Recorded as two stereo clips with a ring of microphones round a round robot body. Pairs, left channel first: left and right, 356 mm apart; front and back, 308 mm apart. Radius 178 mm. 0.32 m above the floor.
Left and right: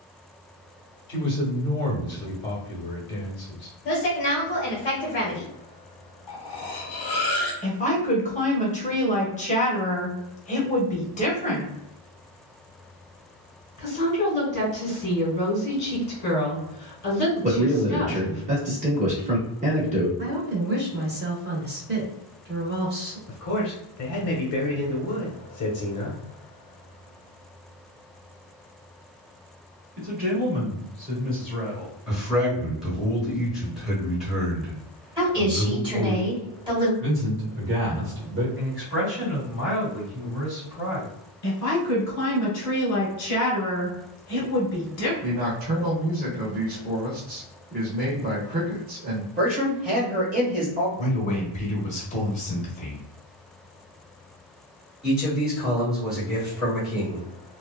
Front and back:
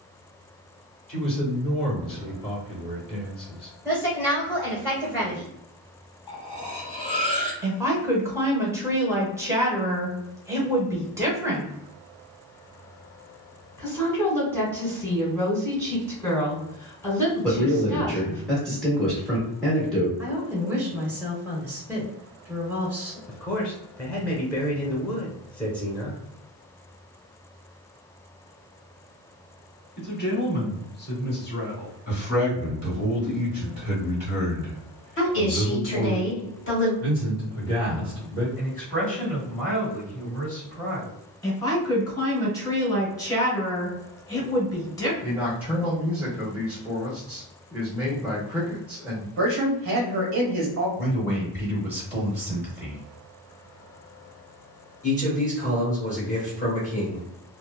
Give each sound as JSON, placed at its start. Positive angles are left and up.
{"t": 1.1, "sound": "a man speaking", "azimuth_deg": 25, "distance_m": 1.2}
{"t": 3.9, "sound": "a woman speaking", "azimuth_deg": 85, "distance_m": 1.6}
{"t": 6.3, "sound": "cutlery clinking", "azimuth_deg": 75, "distance_m": 1.0}
{"t": 7.6, "sound": "a woman speaking", "azimuth_deg": 115, "distance_m": 0.9}
{"t": 13.8, "sound": "a woman speaking", "azimuth_deg": 75, "distance_m": 1.5}
{"t": 17.4, "sound": "a man speaking", "azimuth_deg": -85, "distance_m": 1.1}
{"t": 20.2, "sound": "a woman speaking", "azimuth_deg": -105, "distance_m": 0.9}
{"t": 23.3, "sound": "a man speaking", "azimuth_deg": 85, "distance_m": 1.2}
{"t": 30.0, "sound": "a man speaking", "azimuth_deg": -35, "distance_m": 1.4}
{"t": 32.1, "sound": "a man speaking", "azimuth_deg": 0, "distance_m": 1.6}
{"t": 35.2, "sound": "a woman speaking", "azimuth_deg": -20, "distance_m": 1.9}
{"t": 37.0, "sound": "a man speaking", "azimuth_deg": -120, "distance_m": 1.3}
{"t": 38.6, "sound": "a man speaking", "azimuth_deg": -50, "distance_m": 1.6}
{"t": 41.4, "sound": "a woman speaking", "azimuth_deg": 75, "distance_m": 1.4}
{"t": 45.2, "sound": "a man speaking", "azimuth_deg": -100, "distance_m": 0.9}
{"t": 49.4, "sound": "a man speaking", "azimuth_deg": -150, "distance_m": 1.1}
{"t": 51.0, "sound": "a man speaking", "azimuth_deg": 110, "distance_m": 0.8}
{"t": 55.0, "sound": "a man speaking", "azimuth_deg": -5, "distance_m": 1.5}